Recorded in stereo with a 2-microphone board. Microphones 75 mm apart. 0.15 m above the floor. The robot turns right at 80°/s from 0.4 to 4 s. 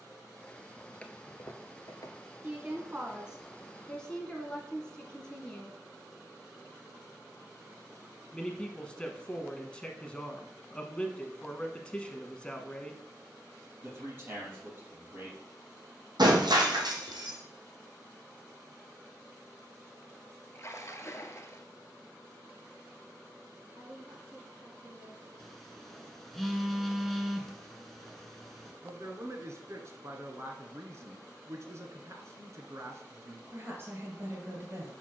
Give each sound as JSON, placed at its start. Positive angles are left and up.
{"t": 1.0, "sound": "a toilet flushing", "side_deg": 15, "distance_m": 0.9}
{"t": 2.4, "sound": "a woman speaking", "side_deg": -30, "distance_m": 1.2}
{"t": 8.3, "sound": "a man speaking", "side_deg": 15, "distance_m": 1.1}
{"t": 13.8, "sound": "a man speaking", "side_deg": -35, "distance_m": 4.5}
{"t": 16.2, "sound": "breaking glass", "side_deg": -80, "distance_m": 2.0}
{"t": 20.6, "sound": "a splash", "side_deg": 40, "distance_m": 1.0}
{"t": 23.8, "sound": "a woman speaking", "side_deg": -40, "distance_m": 3.5}
{"t": 25.4, "sound": "a phone buzzing", "side_deg": 0, "distance_m": 1.1}
{"t": 28.8, "sound": "a man speaking", "side_deg": -45, "distance_m": 1.4}
{"t": 33.5, "sound": "a woman speaking", "side_deg": -35, "distance_m": 2.0}